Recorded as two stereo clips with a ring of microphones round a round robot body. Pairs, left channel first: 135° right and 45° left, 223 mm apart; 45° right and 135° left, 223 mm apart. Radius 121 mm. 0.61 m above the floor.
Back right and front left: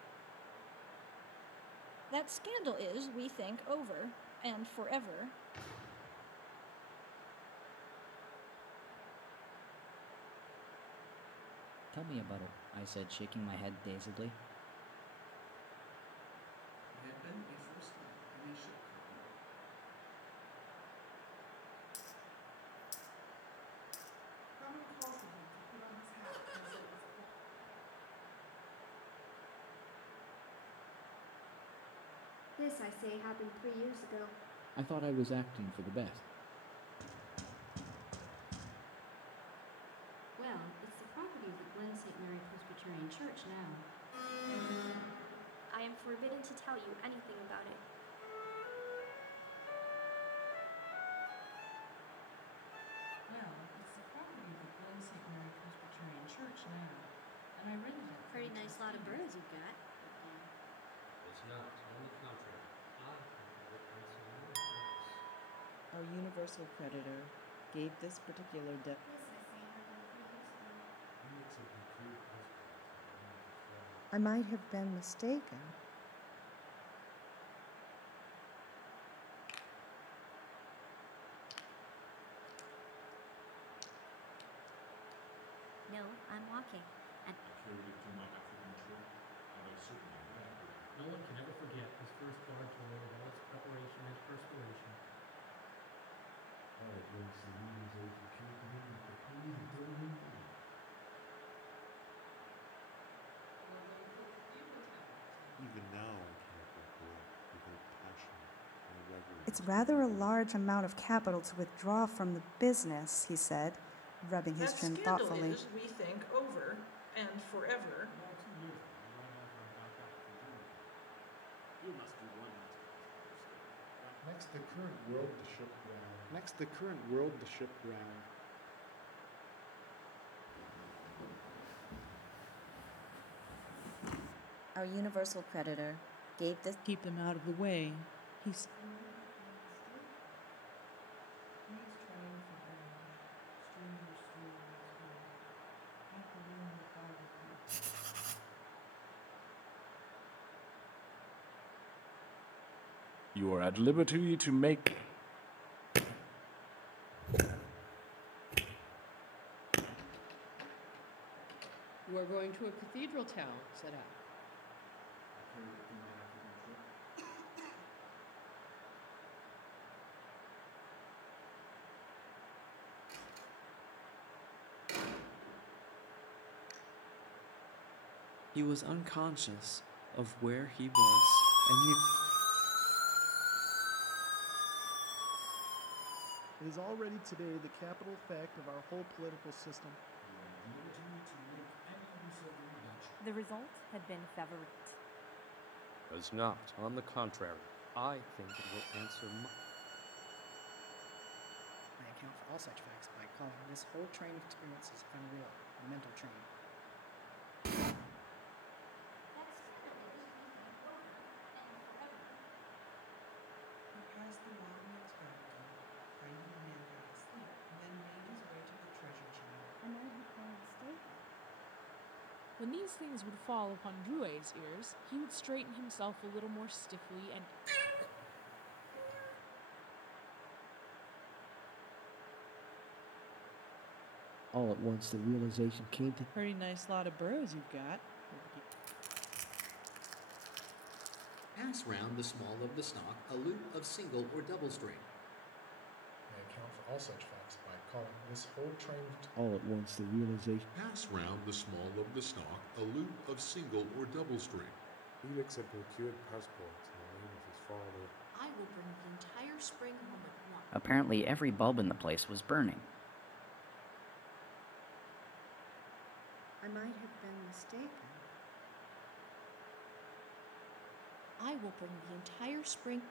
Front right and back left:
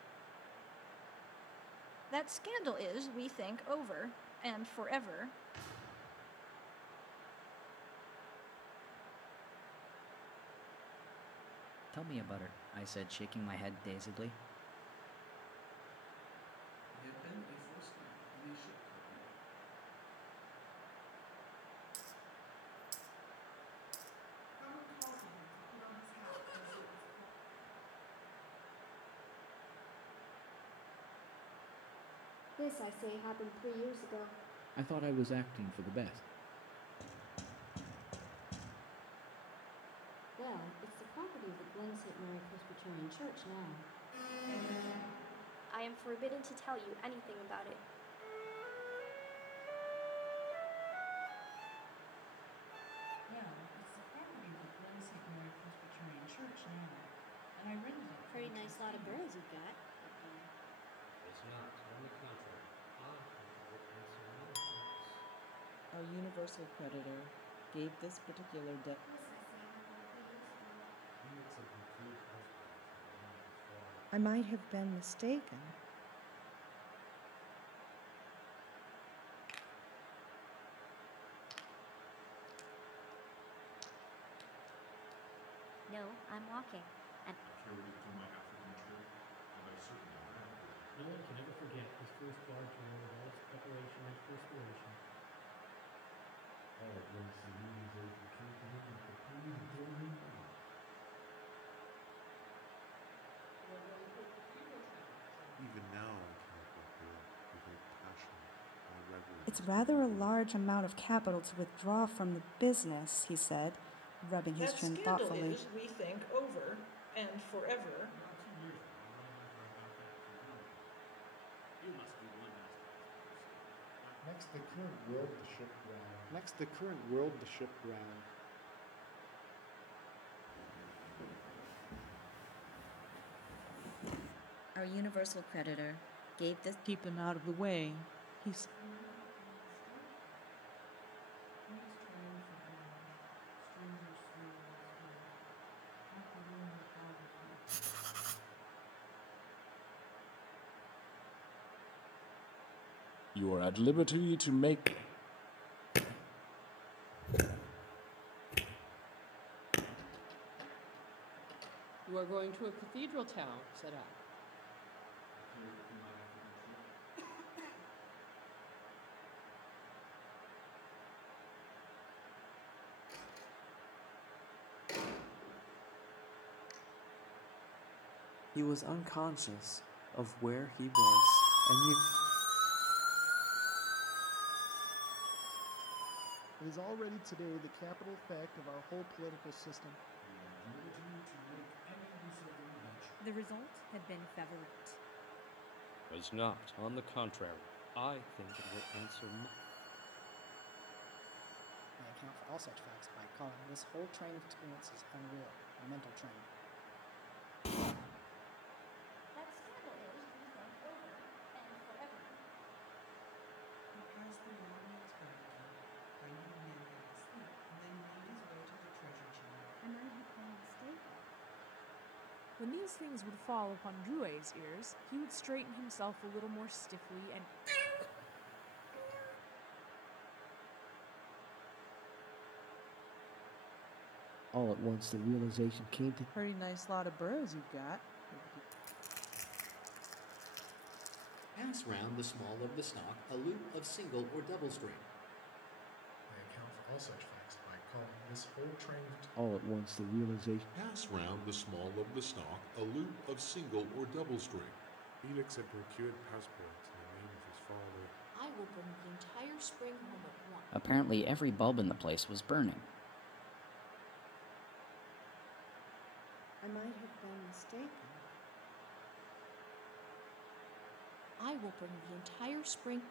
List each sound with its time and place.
2.1 s a woman speaking: 50° left, 0.6 m
5.5 s an explosion: 140° left, 2 m
11.9 s a man speaking: 40° left, 0.8 m
16.9 s a man speaking: 5° left, 6.5 m
21.9 s a dropped coin: 165° left, 3.5 m
24.6 s a woman speaking: 35° right, 9.5 m
26.2 s laughter: 45° right, 8.5 m
32.6 s a woman speaking: 110° right, 1.6 m
34.8 s a man speaking: 100° left, 0.8 m
37.0 s knocking: 20° left, 3 m
40.4 s a woman speaking: 25° left, 2 m
44.1 s an alarm: 100° right, 3 m
45.7 s a woman speaking: 45° left, 2 m
48.2 s a flute: 135° right, 4 m
53.3 s a woman speaking: 100° right, 4.5 m
58.3 s a woman speaking: 105° right, 1.5 m
61.2 s a man speaking: 100° right, 9.5 m
64.5 s a clink: 20° left, 1.0 m
65.9 s a woman speaking: 95° right, 0.7 m
69.1 s a woman speaking: 75° right, 6 m
71.2 s a man speaking: 120° right, 3 m
74.1 s a woman speaking: 165° left, 0.6 m
79.5 s a pop: 135° right, 2.5 m
85.9 s a woman speaking: 40° left, 0.9 m
87.5 s a man speaking: 20° right, 9 m
91.0 s a man speaking: 100° right, 8 m
96.8 s a man speaking: 100° right, 4 m
103.6 s a woman speaking: 30° left, 9 m
105.6 s a man speaking: 170° left, 1.3 m
109.5 s a woman speaking: 80° right, 0.7 m
114.6 s a woman speaking: 105° right, 2.5 m
118.1 s a man speaking: 65° right, 5 m
121.8 s a man speaking: 25° right, 1.8 m
124.2 s a man speaking: 5° left, 3.5 m
126.3 s a man speaking: 85° left, 1.3 m
130.5 s footsteps: 105° right, 7 m; by 134.3 s 110° right, 2.5 m
134.8 s a woman speaking: 25° right, 0.7 m
136.8 s a woman speaking: 130° right, 0.7 m
138.8 s a woman speaking: 75° right, 8.5 m
141.7 s a woman speaking: 70° right, 4 m
147.7 s writing: 100° left, 1.3 m
153.3 s a man speaking: 25° right, 0.5 m
154.9 s a clap: straight ahead, 1.7 m
160.0 s a squeak: 115° right, 6.5 m
162.1 s a woman speaking: 170° right, 1.3 m
165.4 s a man speaking: 40° right, 8 m
167.2 s a cough: 35° left, 4 m
173.1 s a door slam: 30° left, 9 m
178.6 s a man speaking: 30° left, 0.9 m
180.9 s a siren: 75° right, 6 m; by 186.4 s 105° right, 4.5 m
186.6 s a man speaking: 5° right, 0.6 m
190.2 s a man speaking: 100° right, 5 m
193.2 s a woman speaking: 60° right, 0.6 m
196.1 s a man speaking: 15° right, 0.6 m
198.5 s a violin: 55° left, 4.5 m
202.0 s a man speaking: 70° left, 1.1 m
207.7 s a sliding door: 10° left, 1.5 m
209.3 s a woman speaking: 45° left, 3.5 m
213.9 s a woman speaking: 5° right, 4 m
219.8 s a woman speaking: 105° left, 1.4 m
222.6 s a woman speaking: 75° left, 0.5 m
227.7 s a cat meowing: 85° left, 2 m
234.5 s a man speaking: 90° left, 0.6 m
236.3 s a woman speaking: 20° left, 0.6 m
238.7 s crushing: 30° left, 2.5 m
241.6 s a man speaking: 95° right, 2.0 m
246.3 s a man speaking: 15° right, 3 m
249.4 s a man speaking: 55° left, 0.6 m
250.8 s a man speaking: 75° left, 1.5 m
255.2 s a man speaking: 150° left, 1.5 m
258.3 s a woman speaking: 70° left, 1.8 m
260.7 s a man speaking: 65° right, 0.5 m
266.6 s a woman speaking: 15° left, 1.4 m
271.4 s a woman speaking: 85° left, 1.2 m